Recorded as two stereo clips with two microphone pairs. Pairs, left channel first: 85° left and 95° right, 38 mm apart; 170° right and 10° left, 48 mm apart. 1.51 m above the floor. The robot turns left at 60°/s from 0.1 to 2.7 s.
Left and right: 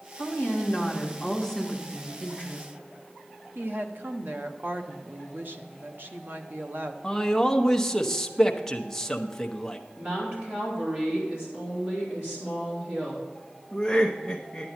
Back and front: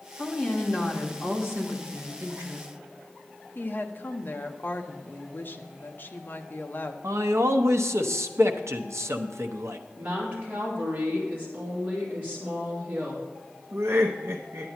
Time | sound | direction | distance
0.2 | a woman speaking | 90° left | 2.5 m
3.5 | a woman speaking | 125° right | 0.9 m
7.0 | a man speaking | 5° left | 0.8 m
10.0 | a woman speaking | 55° right | 3 m
13.7 | laughter | 5° right | 0.8 m